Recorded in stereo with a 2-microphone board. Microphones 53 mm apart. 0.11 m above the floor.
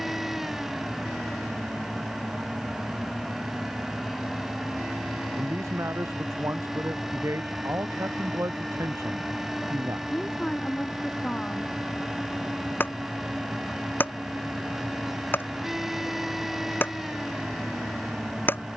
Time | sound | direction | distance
5.4 | a man speaking | 55° right (ahead or behind) | ?
10.1 | a woman speaking | 20° left (ahead or behind) | ?
12.8 | a clunk | 40° left (ahead or behind) | ?